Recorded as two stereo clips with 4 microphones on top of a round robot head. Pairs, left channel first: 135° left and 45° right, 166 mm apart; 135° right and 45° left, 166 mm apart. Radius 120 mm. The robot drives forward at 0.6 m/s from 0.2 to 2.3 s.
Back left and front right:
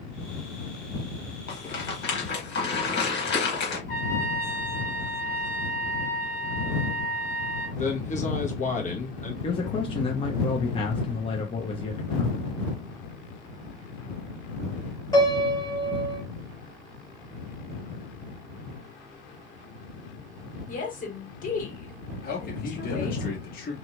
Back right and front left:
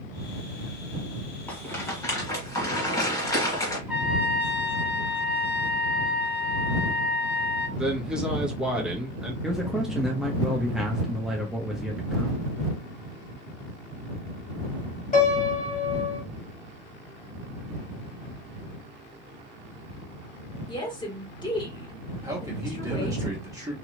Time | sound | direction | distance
1.5 | a rattle | 150° left | 1.3 m
3.9 | a trumpet | 130° left | 1.4 m
7.8 | a man speaking | 130° left | 1.3 m
9.4 | a man speaking | 130° left | 0.8 m
15.1 | a piano | 165° right | 1.8 m
20.7 | a woman speaking | 165° left | 1.7 m
22.2 | a man speaking | 115° left | 1.4 m